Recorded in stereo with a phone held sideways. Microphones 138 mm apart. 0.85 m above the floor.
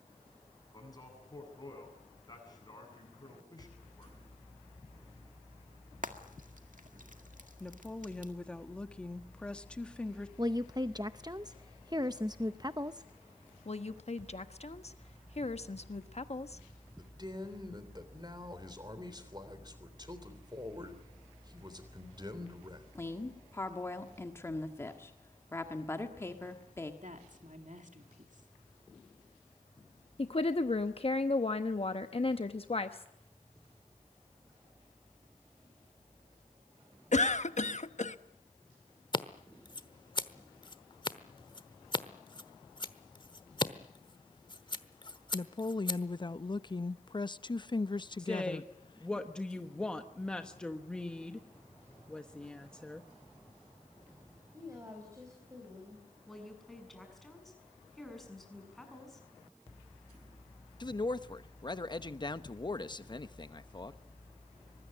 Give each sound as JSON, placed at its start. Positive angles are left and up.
{"t": 0.7, "sound": "a man speaking", "side_deg": 30, "distance_m": 9.0}
{"t": 6.0, "sound": "frying", "side_deg": -70, "distance_m": 1.9}
{"t": 7.6, "sound": "a woman speaking", "side_deg": 5, "distance_m": 1.4}
{"t": 10.4, "sound": "a woman speaking", "side_deg": -30, "distance_m": 0.6}
{"t": 13.7, "sound": "a woman speaking", "side_deg": 50, "distance_m": 1.4}
{"t": 17.0, "sound": "a man speaking", "side_deg": -30, "distance_m": 3.5}
{"t": 22.9, "sound": "a woman speaking", "side_deg": 20, "distance_m": 1.6}
{"t": 27.0, "sound": "a woman speaking", "side_deg": -65, "distance_m": 2.5}
{"t": 30.2, "sound": "a woman speaking", "side_deg": 45, "distance_m": 0.8}
{"t": 37.1, "sound": "a cough", "side_deg": 55, "distance_m": 1.1}
{"t": 39.1, "sound": "scissors", "side_deg": 35, "distance_m": 1.1}
{"t": 45.3, "sound": "a woman speaking", "side_deg": 35, "distance_m": 0.6}
{"t": 48.2, "sound": "a woman speaking", "side_deg": 5, "distance_m": 1.2}
{"t": 54.5, "sound": "a woman speaking", "side_deg": -25, "distance_m": 5.0}
{"t": 56.3, "sound": "a woman speaking", "side_deg": 0, "distance_m": 6.5}
{"t": 60.8, "sound": "a man speaking", "side_deg": 30, "distance_m": 1.0}